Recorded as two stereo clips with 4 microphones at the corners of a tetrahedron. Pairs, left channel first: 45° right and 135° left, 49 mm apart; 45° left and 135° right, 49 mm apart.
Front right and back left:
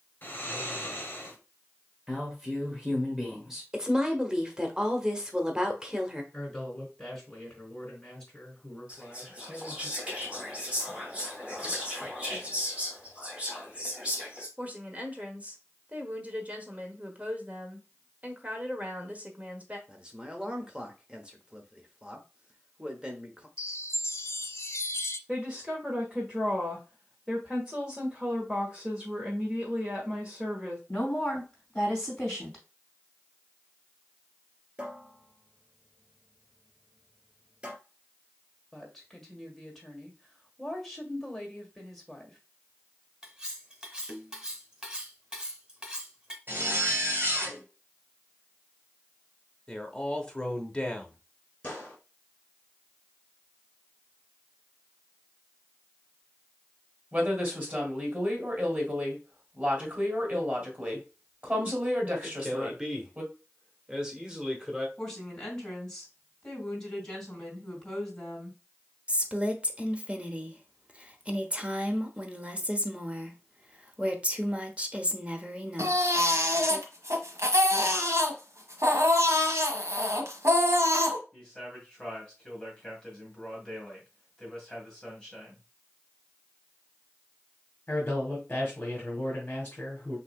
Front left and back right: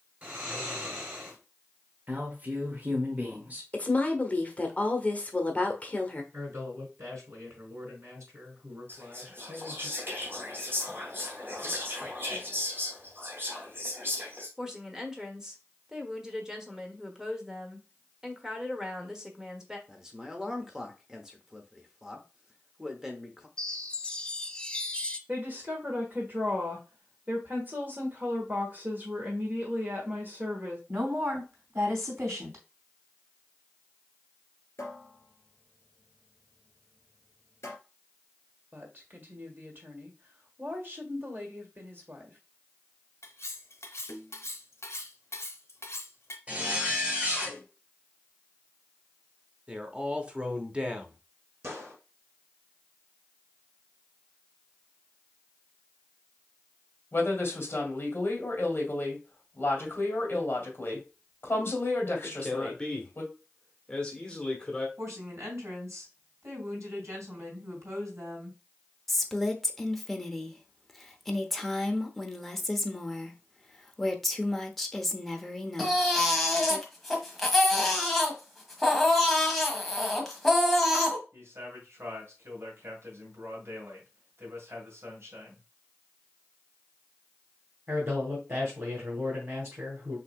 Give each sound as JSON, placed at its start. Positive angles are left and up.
{"t": 0.2, "sound": "snoring", "azimuth_deg": -85, "distance_m": 2.0}
{"t": 2.1, "sound": "a man speaking", "azimuth_deg": -150, "distance_m": 1.2}
{"t": 3.7, "sound": "a woman speaking", "azimuth_deg": 70, "distance_m": 1.1}
{"t": 6.3, "sound": "a man speaking", "azimuth_deg": -120, "distance_m": 3.5}
{"t": 8.9, "sound": "whispering", "azimuth_deg": -155, "distance_m": 2.0}
{"t": 14.6, "sound": "a woman speaking", "azimuth_deg": 155, "distance_m": 1.3}
{"t": 19.9, "sound": "a man speaking", "azimuth_deg": 165, "distance_m": 0.9}
{"t": 23.6, "sound": "a chime", "azimuth_deg": -25, "distance_m": 0.6}
{"t": 25.3, "sound": "a woman speaking", "azimuth_deg": -155, "distance_m": 1.6}
{"t": 30.9, "sound": "a woman speaking", "azimuth_deg": -115, "distance_m": 3.5}
{"t": 34.8, "sound": "a cupboard door", "azimuth_deg": 70, "distance_m": 2.5}
{"t": 38.7, "sound": "a woman speaking", "azimuth_deg": -125, "distance_m": 1.7}
{"t": 43.2, "sound": "cutlery clinking", "azimuth_deg": 65, "distance_m": 1.1}
{"t": 46.5, "sound": "a zipper", "azimuth_deg": 165, "distance_m": 1.9}
{"t": 49.7, "sound": "a man speaking", "azimuth_deg": -95, "distance_m": 0.9}
{"t": 51.6, "sound": "a gunshot", "azimuth_deg": -110, "distance_m": 2.5}
{"t": 57.1, "sound": "a woman speaking", "azimuth_deg": 85, "distance_m": 2.5}
{"t": 62.2, "sound": "a man speaking", "azimuth_deg": 85, "distance_m": 1.3}
{"t": 65.0, "sound": "a woman speaking", "azimuth_deg": -120, "distance_m": 3.5}
{"t": 69.1, "sound": "a woman speaking", "azimuth_deg": 125, "distance_m": 0.8}
{"t": 75.8, "sound": "a baby crying", "azimuth_deg": 130, "distance_m": 1.3}
{"t": 81.3, "sound": "a man speaking", "azimuth_deg": -120, "distance_m": 1.9}
{"t": 87.9, "sound": "a man speaking", "azimuth_deg": -105, "distance_m": 2.0}